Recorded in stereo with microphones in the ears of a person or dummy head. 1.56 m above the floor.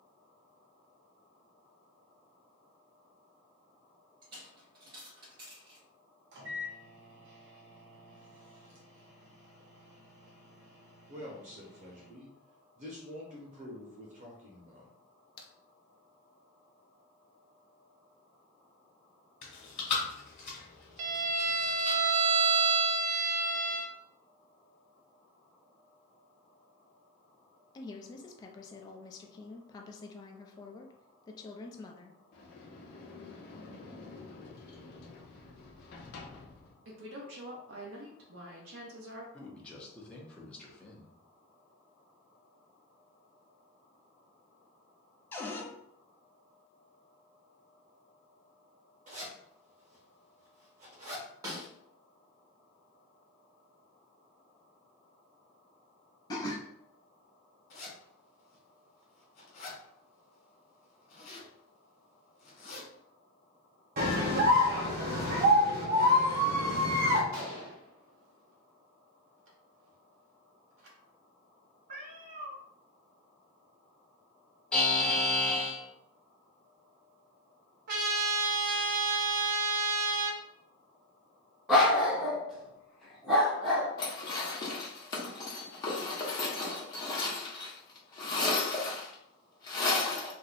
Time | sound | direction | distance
4.2 | a dropped coin | 25° right (ahead or behind) | 0.9 m
6.3 | a microwave | 65° right (ahead or behind) | 1.0 m
11.1 | a man speaking | 40° right (ahead or behind) | 1.0 m
15.4 | a crack | 30° left (ahead or behind) | 0.7 m
19.4 | chewing | 30° left (ahead or behind) | 1.6 m
21.0 | a violin | 50° right (ahead or behind) | 0.6 m
27.8 | a woman speaking | 25° left (ahead or behind) | 0.6 m
32.3 | a sliding door | 55° left (ahead or behind) | 0.8 m
36.9 | a woman speaking | 75° right (ahead or behind) | 0.8 m
39.3 | a man speaking | 10° left (ahead or behind) | 0.8 m
45.3 | a cupboard door | 15° left (ahead or behind) | 0.5 m
49.1 | a zipper | 45° right (ahead or behind) | 1.1 m
51.4 | a snare drum | 20° right (ahead or behind) | 0.9 m
56.3 | laughter | 20° left (ahead or behind) | 0.7 m
57.7 | a zipper | 45° left (ahead or behind) | 1.5 m
64.0 | a scream | 55° right (ahead or behind) | 1.1 m
67.3 | a gunshot | 75° right (ahead or behind) | 1.1 m
71.9 | a cat meowing | 40° right (ahead or behind) | 1.9 m
74.7 | a buzzer | 5° left (ahead or behind) | 0.9 m
77.9 | a trumpet | 55° right (ahead or behind) | 0.6 m
81.7 | a dog barking | centre (ahead or behind) | 1.3 m
84.0 | dishes clattering | 25° left (ahead or behind) | 1.0 m